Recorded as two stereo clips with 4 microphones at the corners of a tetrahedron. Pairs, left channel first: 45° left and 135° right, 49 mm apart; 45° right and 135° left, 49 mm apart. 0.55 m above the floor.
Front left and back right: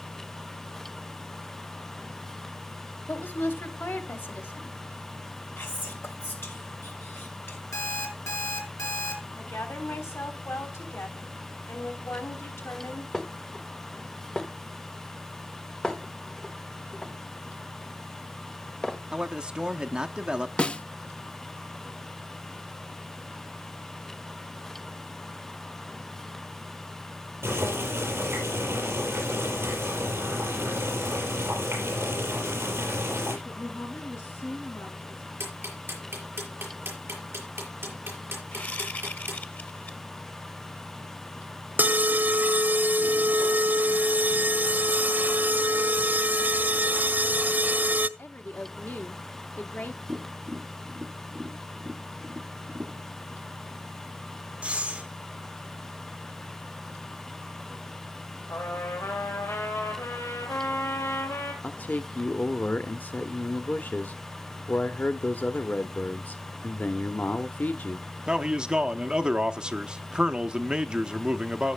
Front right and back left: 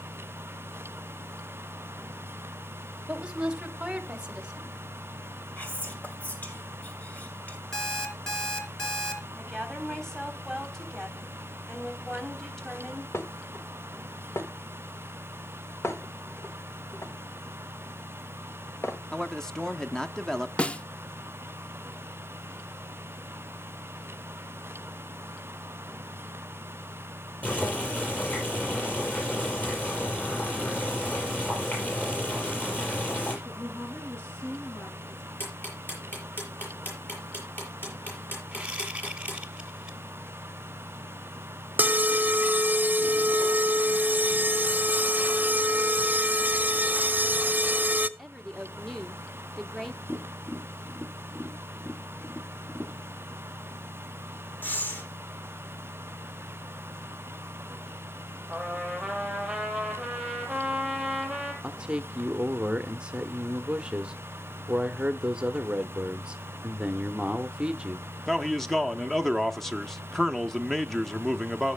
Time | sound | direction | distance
3.1 | a woman speaking | 60° left | 1.9 m
5.6 | whispering | 5° left | 3 m
7.7 | an alarm clock | 35° left | 2.5 m
9.3 | a woman speaking | 35° left | 3 m
13.1 | dishes clattering | 35° right | 1.4 m
19.1 | a man speaking | 95° right | 0.7 m
20.6 | a snare drum | 5° right | 0.5 m
27.4 | boiling | 100° right | 5.5 m
33.5 | a woman speaking | straight ahead | 5.5 m
35.4 | ticking | 90° right | 6 m
38.5 | a whoosh | 75° left | 1.1 m
41.8 | an alarm | straight behind | 0.6 m
48.2 | a woman speaking | 35° left | 0.8 m
50.1 | tapping | 80° right | 5 m
54.6 | breathing | 75° right | 2.0 m
58.5 | a trumpet | 50° left | 3 m
61.6 | a man speaking | 75° left | 0.8 m
68.3 | a man speaking | 105° right | 0.7 m